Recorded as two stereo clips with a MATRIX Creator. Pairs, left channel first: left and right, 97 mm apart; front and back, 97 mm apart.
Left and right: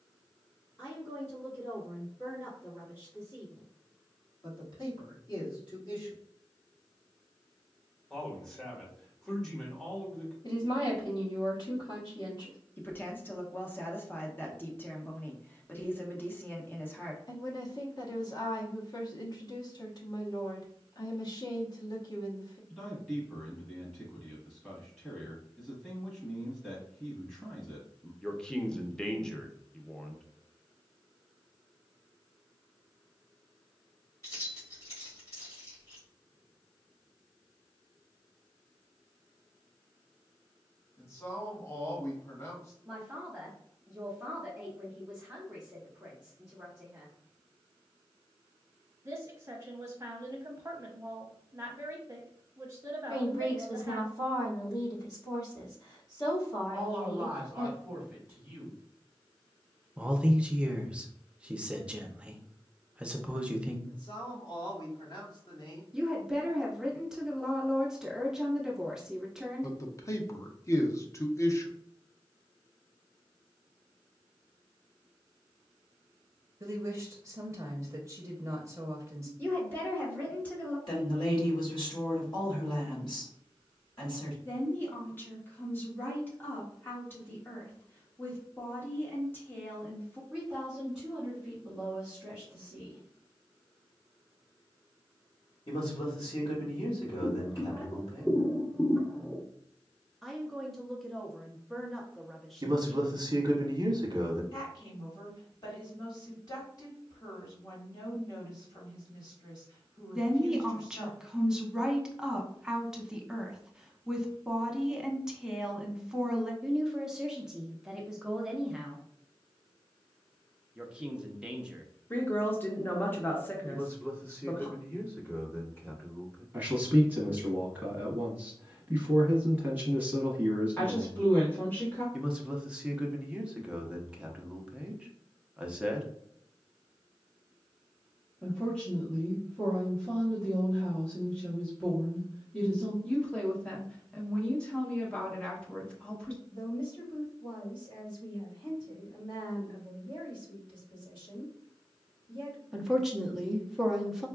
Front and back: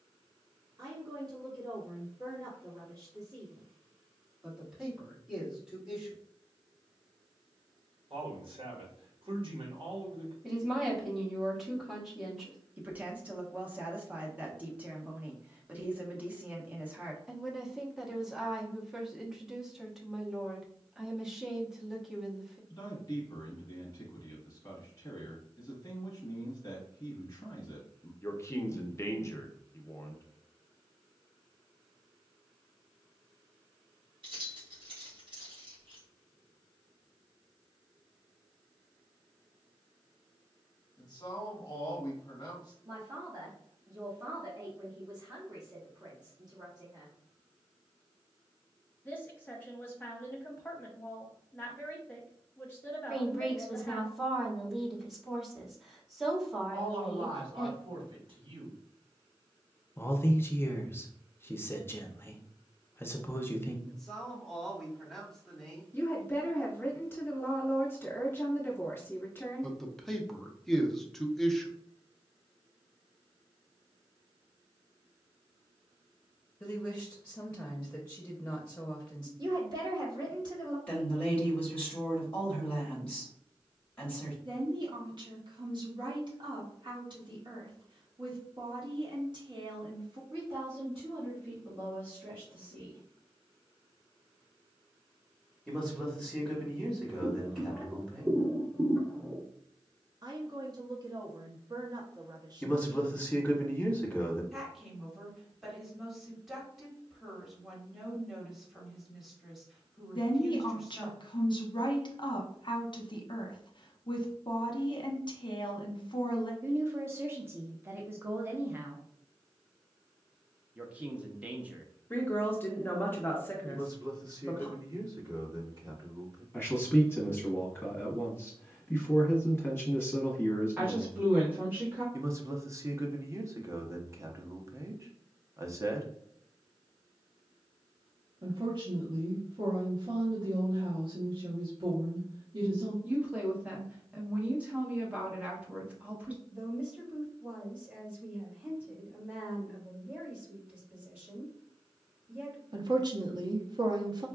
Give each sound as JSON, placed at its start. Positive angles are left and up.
{"t": 0.8, "sound": "a woman speaking", "azimuth_deg": 145, "distance_m": 1.6}
{"t": 4.4, "sound": "a man speaking", "azimuth_deg": 105, "distance_m": 1.6}
{"t": 8.1, "sound": "a man speaking", "azimuth_deg": 175, "distance_m": 1.4}
{"t": 10.4, "sound": "a woman speaking", "azimuth_deg": 95, "distance_m": 1.5}
{"t": 12.8, "sound": "a woman speaking", "azimuth_deg": 130, "distance_m": 0.7}
{"t": 17.3, "sound": "a woman speaking", "azimuth_deg": 100, "distance_m": 0.8}
{"t": 22.7, "sound": "a man speaking", "azimuth_deg": 5, "distance_m": 1.0}
{"t": 28.2, "sound": "a man speaking", "azimuth_deg": 15, "distance_m": 0.5}
{"t": 34.2, "sound": "keys jangling", "azimuth_deg": 145, "distance_m": 1.9}
{"t": 41.0, "sound": "a man speaking", "azimuth_deg": 35, "distance_m": 1.2}
{"t": 42.9, "sound": "a man speaking", "azimuth_deg": -165, "distance_m": 1.0}
{"t": 49.0, "sound": "a woman speaking", "azimuth_deg": -55, "distance_m": 0.8}
{"t": 53.1, "sound": "a woman speaking", "azimuth_deg": 95, "distance_m": 1.3}
{"t": 56.7, "sound": "a man speaking", "azimuth_deg": -175, "distance_m": 1.5}
{"t": 60.0, "sound": "a man speaking", "azimuth_deg": -30, "distance_m": 0.5}
{"t": 63.9, "sound": "a man speaking", "azimuth_deg": 85, "distance_m": 1.1}
{"t": 65.9, "sound": "a woman speaking", "azimuth_deg": -15, "distance_m": 1.0}
{"t": 69.6, "sound": "a man speaking", "azimuth_deg": 90, "distance_m": 0.5}
{"t": 76.6, "sound": "a woman speaking", "azimuth_deg": -55, "distance_m": 0.7}
{"t": 79.4, "sound": "a woman speaking", "azimuth_deg": 155, "distance_m": 1.9}
{"t": 80.9, "sound": "a woman speaking", "azimuth_deg": 75, "distance_m": 1.2}
{"t": 84.5, "sound": "a woman speaking", "azimuth_deg": 155, "distance_m": 1.3}
{"t": 90.3, "sound": "a woman speaking", "azimuth_deg": 180, "distance_m": 1.7}
{"t": 95.7, "sound": "a man speaking", "azimuth_deg": 95, "distance_m": 1.2}
{"t": 97.2, "sound": "boiling", "azimuth_deg": 145, "distance_m": 1.6}
{"t": 100.2, "sound": "a woman speaking", "azimuth_deg": 180, "distance_m": 0.6}
{"t": 102.6, "sound": "a man speaking", "azimuth_deg": -70, "distance_m": 0.8}
{"t": 104.5, "sound": "a woman speaking", "azimuth_deg": 95, "distance_m": 1.5}
{"t": 110.2, "sound": "a woman speaking", "azimuth_deg": -10, "distance_m": 0.7}
{"t": 116.6, "sound": "a woman speaking", "azimuth_deg": -165, "distance_m": 0.5}
{"t": 120.8, "sound": "a man speaking", "azimuth_deg": -145, "distance_m": 0.5}
{"t": 122.1, "sound": "a woman speaking", "azimuth_deg": 50, "distance_m": 0.6}
{"t": 123.7, "sound": "a man speaking", "azimuth_deg": 145, "distance_m": 1.6}
{"t": 126.5, "sound": "a man speaking", "azimuth_deg": -40, "distance_m": 1.0}
{"t": 130.8, "sound": "a woman speaking", "azimuth_deg": 135, "distance_m": 1.1}
{"t": 132.1, "sound": "a man speaking", "azimuth_deg": -160, "distance_m": 0.6}
{"t": 138.4, "sound": "a woman speaking", "azimuth_deg": 165, "distance_m": 1.0}
{"t": 143.0, "sound": "a woman speaking", "azimuth_deg": 145, "distance_m": 0.8}
{"t": 146.5, "sound": "a woman speaking", "azimuth_deg": 110, "distance_m": 1.5}
{"t": 152.7, "sound": "a woman speaking", "azimuth_deg": -175, "distance_m": 0.7}